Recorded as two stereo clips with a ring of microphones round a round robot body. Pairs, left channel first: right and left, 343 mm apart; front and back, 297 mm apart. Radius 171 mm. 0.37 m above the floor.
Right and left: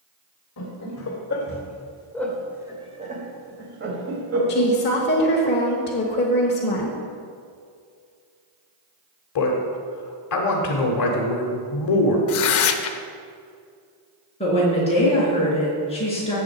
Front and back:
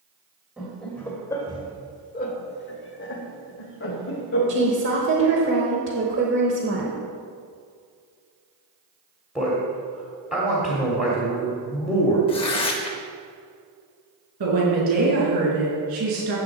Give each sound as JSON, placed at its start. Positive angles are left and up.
{"t": 0.6, "sound": "laughter", "azimuth_deg": -95, "distance_m": 1.8}
{"t": 4.5, "sound": "a woman speaking", "azimuth_deg": -140, "distance_m": 1.2}
{"t": 9.3, "sound": "a man speaking", "azimuth_deg": -90, "distance_m": 1.2}
{"t": 12.3, "sound": "tearing paper", "azimuth_deg": -65, "distance_m": 0.6}
{"t": 14.4, "sound": "a woman speaking", "azimuth_deg": -165, "distance_m": 4.0}